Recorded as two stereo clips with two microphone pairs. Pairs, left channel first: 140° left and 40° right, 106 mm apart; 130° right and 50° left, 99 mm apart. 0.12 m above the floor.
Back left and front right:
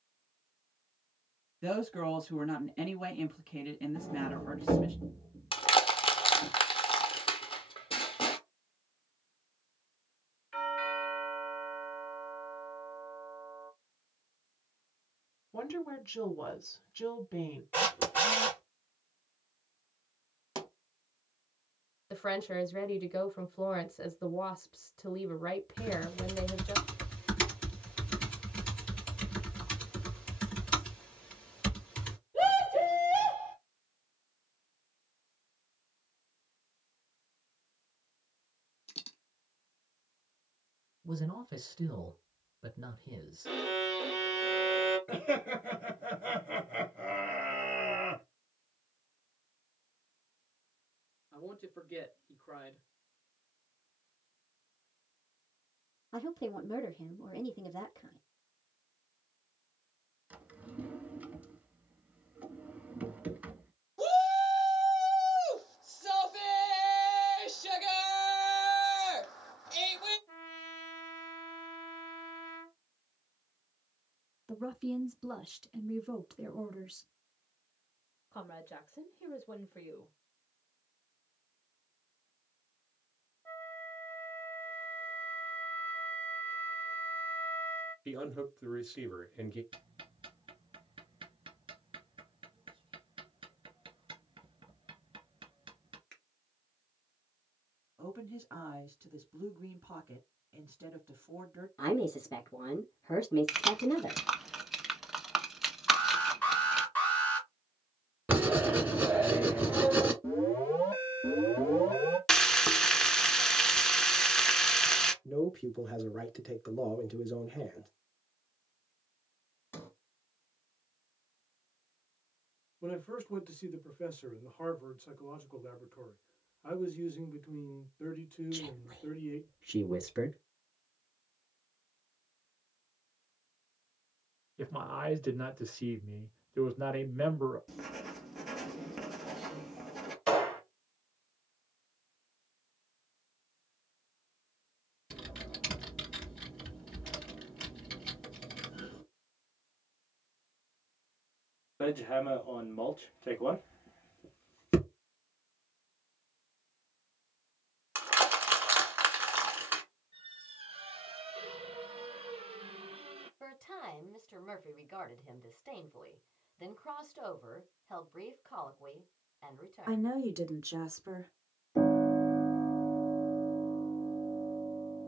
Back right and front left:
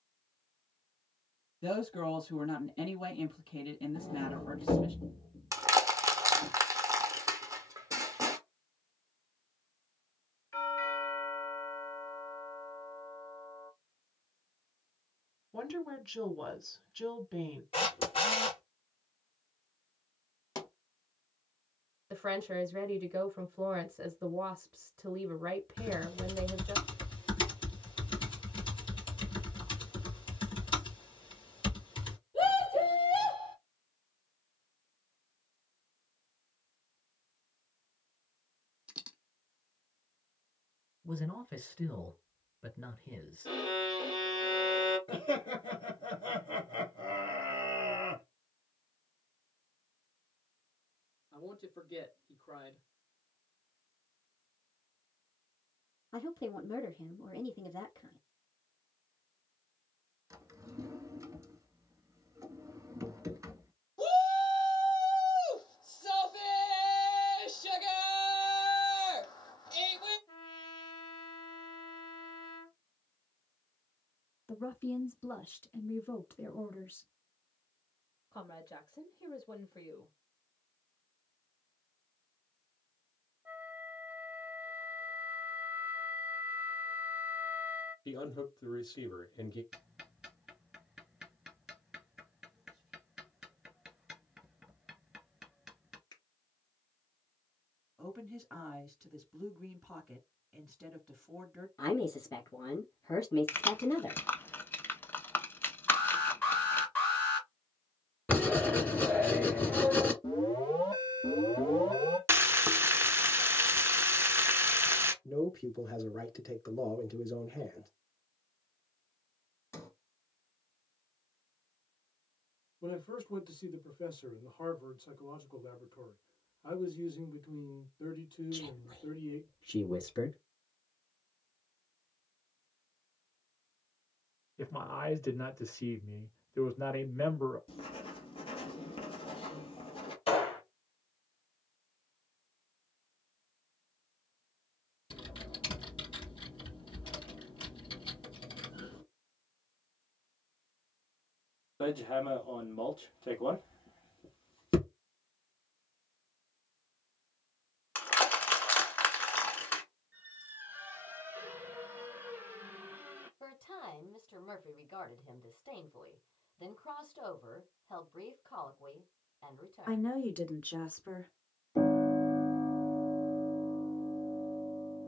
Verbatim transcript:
Those girls who were not in any way implicated in this matter are dismissed. Wonder where Jill was. Jill Bain. The French are as ready to go from Florence as the wasps to leave a ripe pear when they have just... Was an office still, but not his. I want to forget, he cried. I hope they won't murder him or anything of that kind. Woo! Selfish sugar! Eight wins! The ruffians blushed and revoked their orders. Comrade Jackson, here is one for you. He unhooked the receiver and gave... Opened his eyes to this blue-green pocket instead of to four dirt... I may suspect one. Hurst may suspect another. No pupil has a right to take the law into his own hands. When I first went to see the professor in the Harvard Psychological Laboratory, I was using between thirty-two Gently, and thirty-eight... she whispered. If my eyes did not deceive me, there was not a member of... Sledgehammer on mulch. Take one. For a time, Mister Murphy regarded him disdainfully, then crossed over, held brief colloquy, and returned. I know you didn't, Jasper.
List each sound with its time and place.
1.6 s a woman speaking: 120° right, 2.5 m
4.0 s a sliding door: 155° right, 1.9 m
5.5 s crushing: 110° left, 0.7 m
10.5 s a doorbell: 145° right, 1.8 m
15.5 s a woman speaking: 150° left, 1.7 m
17.7 s a camera shutter: 150° right, 2.5 m
20.6 s a pop: 175° right, 1.5 m
22.1 s a woman speaking: 100° left, 1.2 m
25.8 s typing on a keyboard: 140° right, 2.5 m
32.3 s a scream: 140° right, 3 m
38.9 s a dropped coin: 130° left, 0.7 m
41.0 s a man speaking: 60° right, 1.3 m
43.5 s a violin: 125° right, 2.0 m
45.1 s laughter: 145° right, 3 m
51.3 s a man speaking: 150° right, 2 m
56.1 s a woman speaking: 170° right, 2.5 m
60.3 s a drawer: 25° left, 0.9 m
64.0 s a shout: 130° right, 1.9 m
70.3 s a trumpet: 160° right, 3 m
74.5 s a woman speaking: 120° right, 1.1 m
78.3 s a woman speaking: 160° right, 2.5 m
83.5 s a flute: 105° left, 0.6 m
88.0 s a man speaking: 120° right, 1.8 m
89.7 s ticking: 30° right, 1.4 m
96.1 s a finger snap: 140° right, 2 m
98.0 s a woman speaking: 35° right, 1.5 m
101.8 s a woman speaking: 175° right, 1.9 m
103.5 s keys jangling: 125° right, 0.8 m
105.9 s an alarm: 165° right, 2.5 m
108.3 s writing: 85° right, 1.5 m
110.2 s an alarm: 155° right, 2.5 m
112.3 s frying: 65° left, 0.5 m
115.2 s a man speaking: 135° right, 2 m
119.7 s a sliding door: 170° right, 1.3 m
122.8 s a man speaking: 145° right, 2.5 m
128.5 s a man speaking: 120° right, 2.5 m
134.6 s a man speaking: 100° right, 1.3 m
137.7 s writing: 130° right, 1.0 m
140.3 s a gunshot: 140° right, 2.5 m
145.1 s typing on a keyboard: 135° right, 3 m
151.8 s hammering: 150° right, 1.9 m
157.9 s crushing: 80° right, 1.4 m
160.1 s a squeak: 20° right, 0.6 m
163.4 s a woman speaking: 140° right, 3 m
169.9 s a woman speaking: 75° right, 1.2 m
171.8 s a piano: 170° right, 2.5 m